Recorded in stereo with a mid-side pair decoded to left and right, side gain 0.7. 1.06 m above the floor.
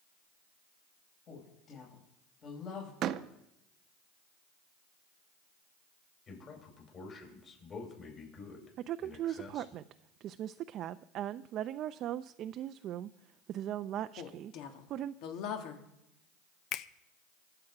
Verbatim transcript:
Poor devil. The love... In proper proportions, both may be good. I took him to his apartment, dismissed the cab, and, letting ourselves into his room with his own latchkey, put him... The lover.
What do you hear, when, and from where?
1.3 s a woman speaking: 45° left, 5 m
3.0 s a door slam: 50° right, 0.9 m
6.3 s a man speaking: 35° left, 6.5 m
8.8 s a woman speaking: 50° right, 0.5 m
14.2 s a woman speaking: 60° left, 2.5 m
16.7 s a finger snap: 55° left, 0.7 m